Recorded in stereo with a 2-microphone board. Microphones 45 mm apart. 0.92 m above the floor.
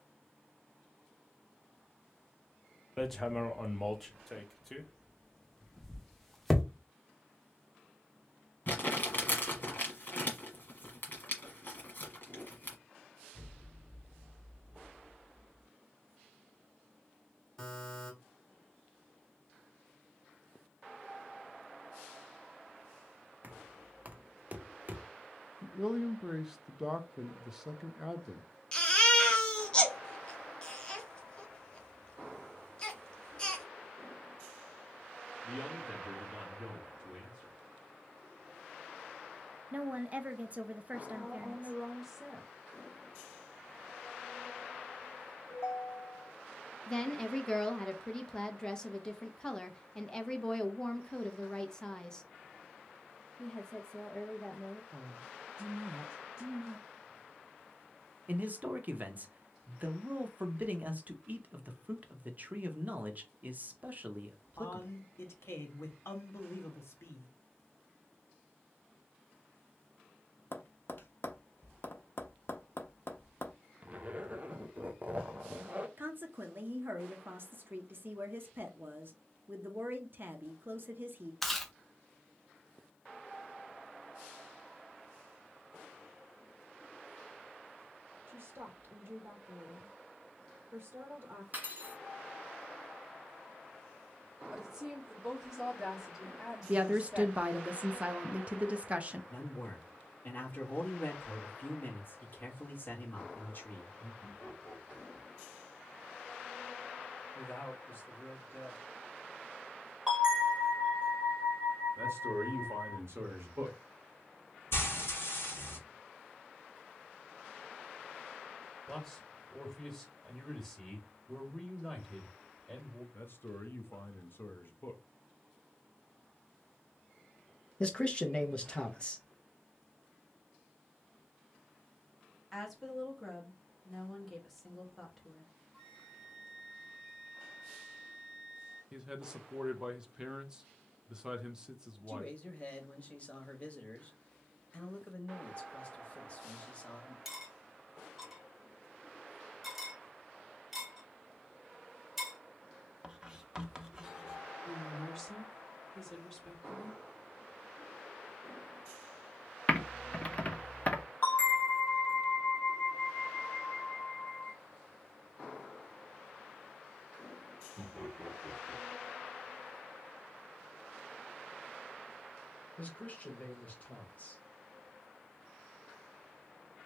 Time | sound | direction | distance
3.0 | hammering | 5° left (ahead or behind) | 0.6 m
8.7 | crumpling | 45° left (ahead or behind) | 1.3 m
13.3 | an explosion | 25° right (ahead or behind) | 1.6 m
17.6 | a buzzer | 5° left (ahead or behind) | 2.5 m
23.4 | knocking | 40° right (ahead or behind) | 0.6 m
25.6 | a man speaking | 10° right (ahead or behind) | 0.5 m
28.7 | a baby crying | 20° left (ahead or behind) | 0.9 m
35.4 | a man speaking | 20° right (ahead or behind) | 1.4 m
39.7 | a woman speaking | 35° right (ahead or behind) | 0.5 m
41.1 | a woman speaking | 10° right (ahead or behind) | 1.1 m
45.5 | a ringtone | 75° left (ahead or behind) | 1.6 m
46.9 | a woman speaking | 15° left (ahead or behind) | 0.6 m
53.4 | a woman speaking | 15° left (ahead or behind) | 0.7 m
54.9 | a woman speaking | 20° right (ahead or behind) | 0.5 m
58.3 | a man speaking | 40° right (ahead or behind) | 0.7 m
64.6 | a man speaking | 70° left (ahead or behind) | 1.0 m
70.5 | tapping | 55° left (ahead or behind) | 0.6 m
73.8 | a zipper | 35° right (ahead or behind) | 0.6 m
76.0 | a woman speaking | 50° right (ahead or behind) | 0.7 m
81.4 | chewing | 5° left (ahead or behind) | 0.7 m
88.3 | a woman speaking | 60° right (ahead or behind) | 0.8 m
91.5 | cutlery clinking | 40° right (ahead or behind) | 1.6 m
94.5 | a woman speaking | 10° right (ahead or behind) | 1.6 m
96.7 | a woman speaking | 30° right (ahead or behind) | 0.5 m
99.3 | a man speaking | 45° left (ahead or behind) | 1.6 m
104.2 | laughter | 65° left (ahead or behind) | 2 m
107.3 | a man speaking | 50° left (ahead or behind) | 1.7 m
110.1 | a bell | 20° right (ahead or behind) | 1.9 m
112.0 | a man speaking | 65° right (ahead or behind) | 1.4 m
114.7 | frying | 55° left (ahead or behind) | 1.7 m
118.9 | a man speaking | centre (ahead or behind) | 1.2 m
123.1 | a man speaking | 55° left (ahead or behind) | 0.8 m
127.8 | a man speaking | 25° left (ahead or behind) | 0.6 m
132.5 | a woman speaking | centre (ahead or behind) | 1.5 m
135.7 | a flute | 5° right (ahead or behind) | 2 m
138.9 | a man speaking | 20° right (ahead or behind) | 0.6 m
142.1 | a man speaking | 30° left (ahead or behind) | 1.0 m
147.2 | cutlery clinking | 5° right (ahead or behind) | 1.2 m
153.0 | writing | 15° right (ahead or behind) | 0.5 m
154.6 | a woman speaking | 10° left (ahead or behind) | 2.5 m
159.7 | typing on a keyboard | 30° left (ahead or behind) | 0.7 m
161.2 | a bell | 45° left (ahead or behind) | 1.3 m
167.8 | laughter | 10° left (ahead or behind) | 2.5 m
172.8 | a man speaking | 35° left (ahead or behind) | 1.1 m